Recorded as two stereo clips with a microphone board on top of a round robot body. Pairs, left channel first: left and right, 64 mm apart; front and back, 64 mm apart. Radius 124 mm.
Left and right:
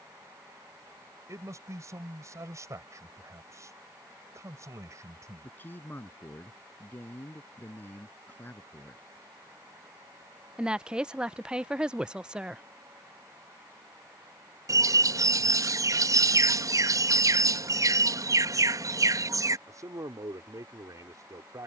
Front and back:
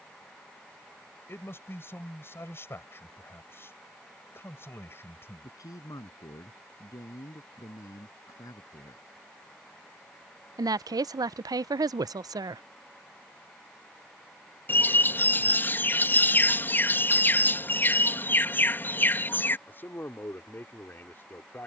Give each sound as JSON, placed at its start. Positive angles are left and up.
{"t": 1.3, "sound": "a man speaking", "azimuth_deg": -50}
{"t": 5.4, "sound": "a man speaking", "azimuth_deg": 30}
{"t": 10.6, "sound": "a woman speaking", "azimuth_deg": -165}
{"t": 14.7, "sound": "a bird", "azimuth_deg": -60}
{"t": 19.7, "sound": "a man speaking", "azimuth_deg": -55}